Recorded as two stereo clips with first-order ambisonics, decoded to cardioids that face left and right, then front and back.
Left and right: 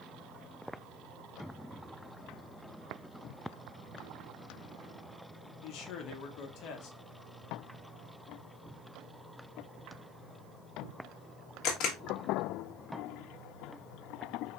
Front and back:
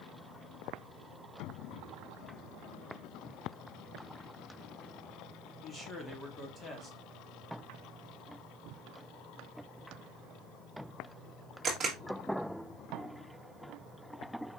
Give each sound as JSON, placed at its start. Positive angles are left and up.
{"t": 5.6, "sound": "a man speaking", "azimuth_deg": 70, "distance_m": 1.5}
{"t": 11.6, "sound": "a camera shutter", "azimuth_deg": 115, "distance_m": 1.4}